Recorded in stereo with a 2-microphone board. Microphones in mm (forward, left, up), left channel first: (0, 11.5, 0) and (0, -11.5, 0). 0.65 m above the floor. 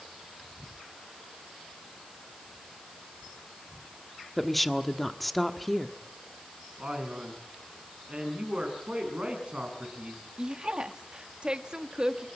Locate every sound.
4.4 s a woman speaking: centre (ahead or behind), 1.2 m
6.8 s a man speaking: 45° right (ahead or behind), 5.5 m
10.4 s a woman speaking: 35° right (ahead or behind), 1.3 m